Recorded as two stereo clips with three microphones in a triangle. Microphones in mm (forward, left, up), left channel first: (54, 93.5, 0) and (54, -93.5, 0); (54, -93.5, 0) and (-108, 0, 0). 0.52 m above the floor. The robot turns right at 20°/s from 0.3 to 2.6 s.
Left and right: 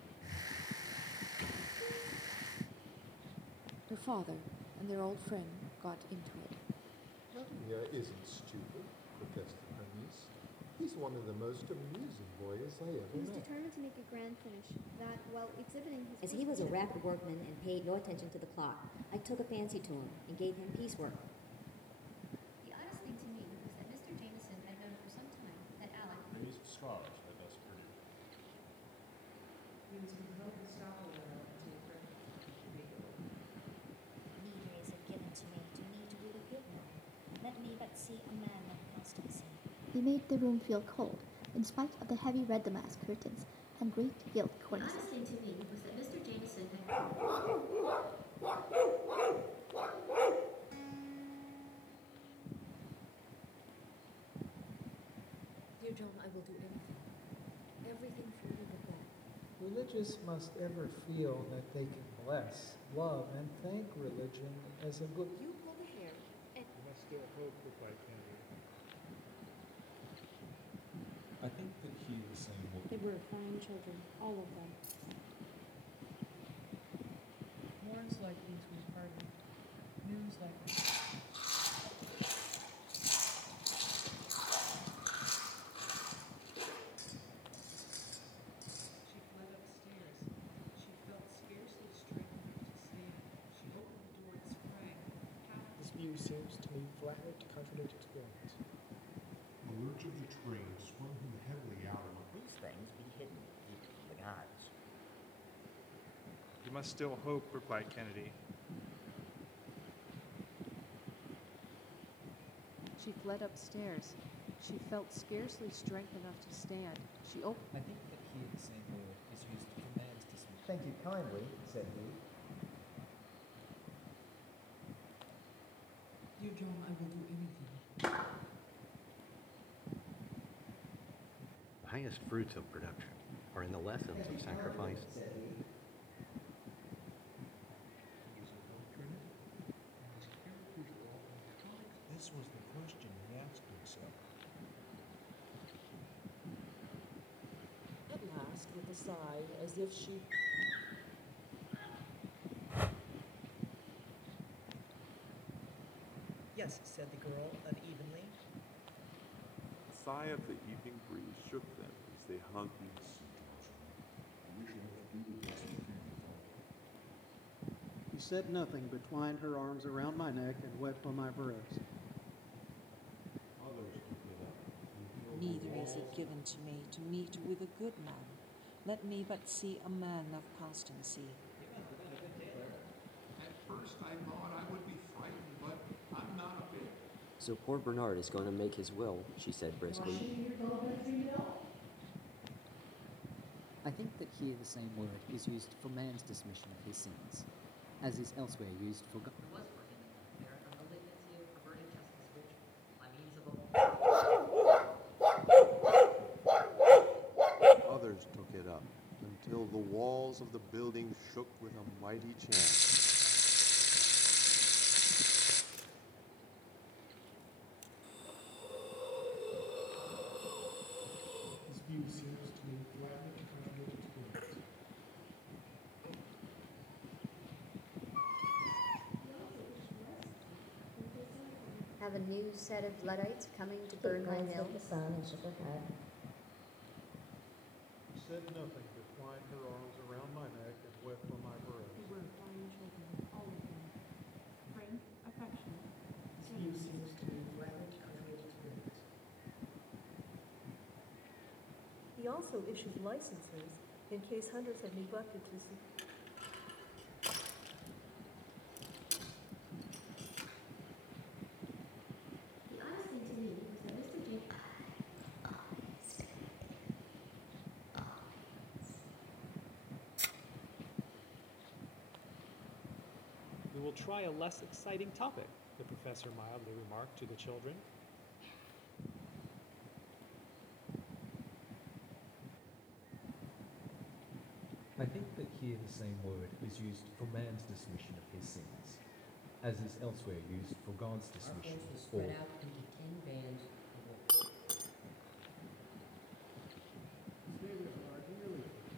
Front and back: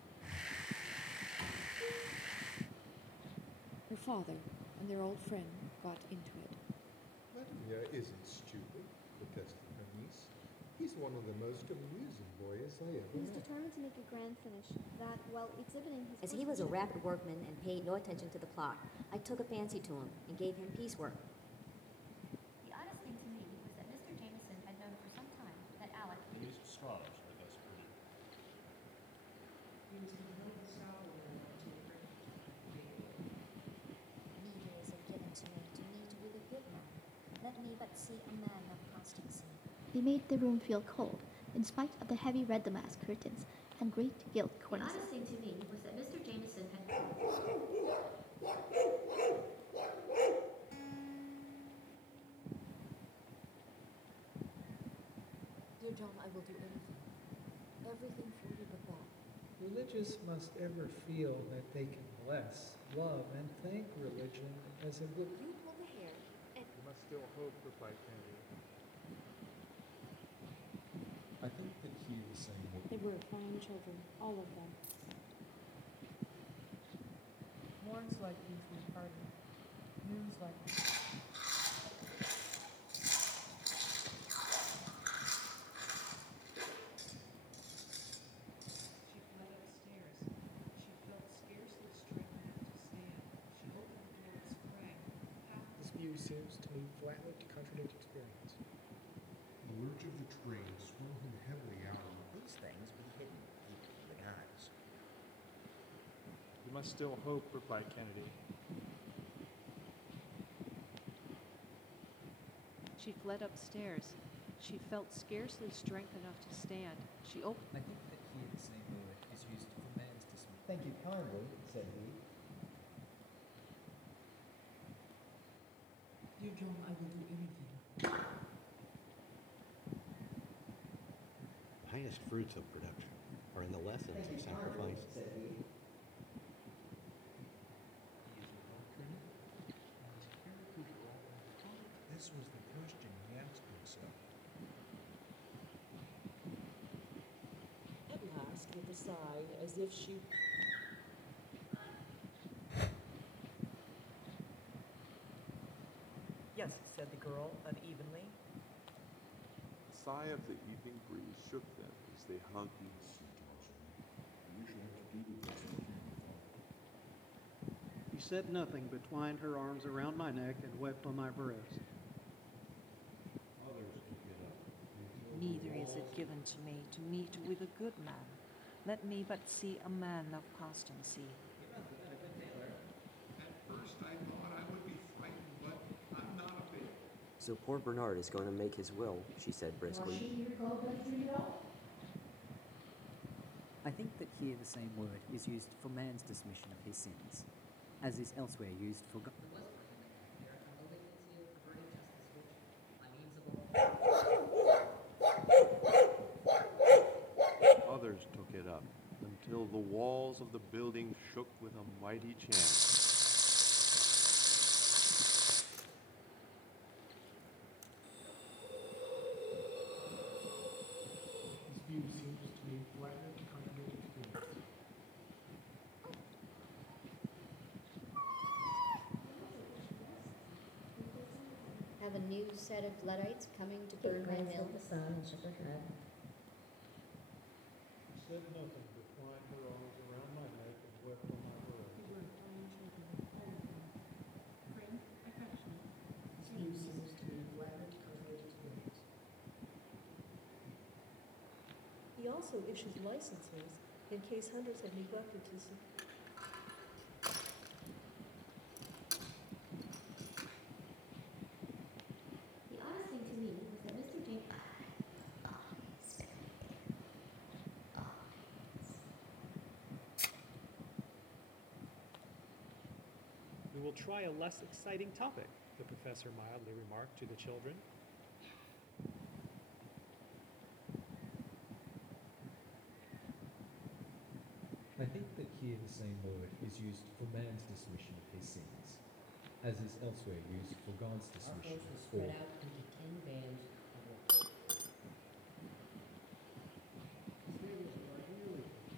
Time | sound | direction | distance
0.2 | a cupboard door | 65° left | 5 m
1.8 | a cowbell | 95° left | 8.5 m
3.9 | a woman speaking | 40° right | 0.8 m
7.3 | a man speaking | 30° right | 1.7 m
13.1 | a woman speaking | 80° right | 0.9 m
16.2 | a woman speaking | 60° left | 1.4 m
22.6 | a woman speaking | 130° right | 4.5 m
26.3 | a man speaking | 25° left | 3 m
29.9 | a woman speaking | 15° right | 9.5 m
34.4 | a woman speaking | 140° right | 2.5 m
39.9 | a woman speaking | 130° right | 0.6 m
44.7 | a woman speaking | 65° left | 7.5 m
46.9 | a dog barking | 10° left | 1.8 m
50.7 | a guitar | 60° right | 5.5 m
55.8 | a woman speaking | 85° left | 1.8 m
59.6 | a man speaking | 155° left | 2.5 m
65.3 | a woman speaking | 110° left | 1.7 m
66.8 | a man speaking | 105° right | 1.2 m
71.4 | a man speaking | 145° right | 2.5 m
72.9 | a woman speaking | 70° right | 1.2 m
74.8 | a dropped coin | 130° right | 4 m
77.8 | a woman speaking | 105° right | 2.5 m
80.7 | chewing | 150° left | 7 m
87.0 | a clink | 165° left | 4.5 m
89.0 | a woman speaking | 115° left | 5 m
95.8 | a man speaking | 140° left | 1.5 m
99.7 | a man speaking | 45° right | 4.5 m
102.3 | a man speaking | 170° left | 1.8 m
106.6 | a man speaking | straight ahead | 1.1 m
113.0 | a woman speaking | 50° left | 0.7 m
117.7 | a man speaking | 45° right | 2.5 m
120.7 | a man speaking | 20° left | 2 m
126.4 | a woman speaking | 120° left | 4 m
128.0 | a clap | 175° right | 7 m
131.8 | a man speaking | 10° left | 1.0 m
134.1 | a man speaking | 65° left | 9.5 m
138.3 | a man speaking | 70° right | 3.5 m
142.1 | a man speaking | 140° left | 2 m
148.1 | a woman speaking | 150° right | 1.9 m
150.3 | a scream | 85° left | 9 m
152.7 | a whoosh | 10° right | 0.7 m
156.6 | a man speaking | 110° right | 1.8 m
159.9 | a man speaking | 140° left | 1.1 m
162.8 | a man speaking | 65° right | 4.5 m
165.4 | a splash | 45° left | 5.5 m
168.1 | a man speaking | 80° left | 0.9 m
173.6 | a man speaking | 140° left | 4 m
175.3 | a woman speaking | 105° right | 0.7 m
181.6 | a man speaking | 130° left | 7.5 m
183.4 | a man speaking | 30° right | 5.5 m
187.4 | a man speaking | 35° left | 0.9 m
189.9 | a woman speaking | 40° left | 9.5 m
193.8 | a man speaking | 80° right | 0.7 m
199.4 | a man speaking | 5° right | 8 m
203.7 | a dog barking | 5° right | 1.2 m
207.8 | a man speaking | 140° right | 0.8 m
212.5 | frying | 85° left | 1.8 m
215.7 | a camera shutter | 135° right | 4.5 m
218.0 | a hiss | straight behind | 7 m
221.7 | a man speaking | 50° left | 4 m
224.3 | a baby crying | 90° left | 1.2 m
229.2 | a woman speaking | 15° left | 8.5 m
232.0 | a woman speaking | 15° left | 2 m
234.0 | a woman speaking | 25° right | 2 m
238.1 | a man speaking | 5° left | 2.5 m
242.0 | a woman speaking | 170° left | 5 m
246.4 | a man speaking | 85° left | 7.5 m
252.2 | a woman speaking | 170° right | 2 m
256.0 | crushing | 140° right | 3.5 m
262.7 | a woman speaking | 90° left | 5 m
264.5 | whispering | 115° left | 3.5 m
270.2 | a thud | 70° right | 0.7 m
273.7 | a man speaking | 130° left | 1.0 m
278.4 | whispering | 125° left | 3 m
285.0 | a man speaking | 175° left | 1.8 m
291.4 | a man speaking | 110° left | 2.5 m
294.3 | breaking glass | 150° right | 0.7 m
297.4 | a man speaking | 170° left | 6 m